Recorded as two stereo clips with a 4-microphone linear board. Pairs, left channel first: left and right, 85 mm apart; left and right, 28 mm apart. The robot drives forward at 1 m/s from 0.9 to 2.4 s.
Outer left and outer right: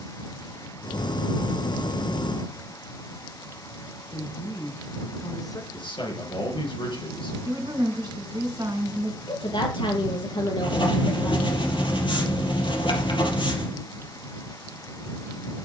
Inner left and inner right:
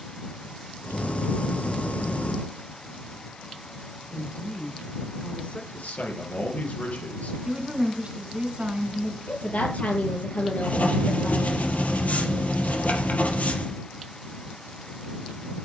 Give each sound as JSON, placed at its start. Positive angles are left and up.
{"t": 4.1, "sound": "a woman speaking", "side_deg": 45, "distance_m": 2.5}
{"t": 5.7, "sound": "a man speaking", "side_deg": 65, "distance_m": 4.5}
{"t": 7.5, "sound": "a woman speaking", "side_deg": -50, "distance_m": 2.5}
{"t": 9.3, "sound": "a woman speaking", "side_deg": 70, "distance_m": 5.0}
{"t": 10.6, "sound": "writing", "side_deg": 70, "distance_m": 4.0}